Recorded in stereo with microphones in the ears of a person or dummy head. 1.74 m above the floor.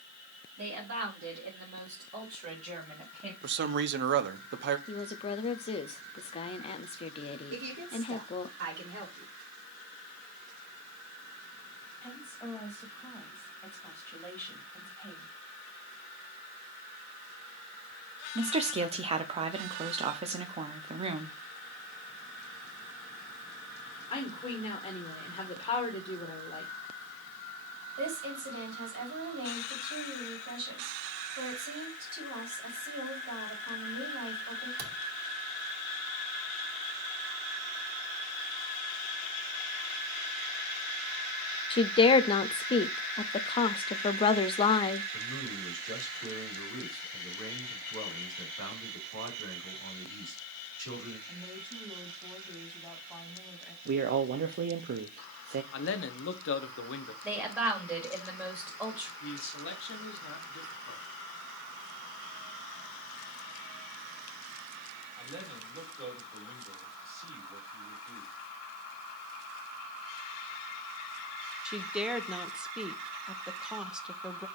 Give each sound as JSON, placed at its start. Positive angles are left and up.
{"t": 0.6, "sound": "a woman speaking", "side_deg": -65, "distance_m": 3.5}
{"t": 3.4, "sound": "a man speaking", "side_deg": -65, "distance_m": 0.9}
{"t": 4.9, "sound": "a woman speaking", "side_deg": 35, "distance_m": 0.6}
{"t": 7.5, "sound": "a woman speaking", "side_deg": -60, "distance_m": 3.5}
{"t": 12.0, "sound": "a woman speaking", "side_deg": 15, "distance_m": 2.0}
{"t": 18.4, "sound": "a woman speaking", "side_deg": -25, "distance_m": 0.9}
{"t": 24.1, "sound": "a woman speaking", "side_deg": 30, "distance_m": 1.7}
{"t": 28.0, "sound": "a woman speaking", "side_deg": -70, "distance_m": 4.0}
{"t": 34.8, "sound": "a thud", "side_deg": -55, "distance_m": 2.0}
{"t": 41.7, "sound": "a woman speaking", "side_deg": 30, "distance_m": 0.5}
{"t": 45.1, "sound": "a man speaking", "side_deg": -75, "distance_m": 4.0}
{"t": 51.3, "sound": "a woman speaking", "side_deg": 0, "distance_m": 2.5}
{"t": 53.9, "sound": "a man speaking", "side_deg": -55, "distance_m": 0.7}
{"t": 55.7, "sound": "a man speaking", "side_deg": 70, "distance_m": 0.9}
{"t": 57.2, "sound": "a woman speaking", "side_deg": -5, "distance_m": 2.5}
{"t": 59.2, "sound": "a man speaking", "side_deg": 75, "distance_m": 2.0}
{"t": 65.2, "sound": "a man speaking", "side_deg": -25, "distance_m": 3.5}
{"t": 71.7, "sound": "a woman speaking", "side_deg": -5, "distance_m": 1.0}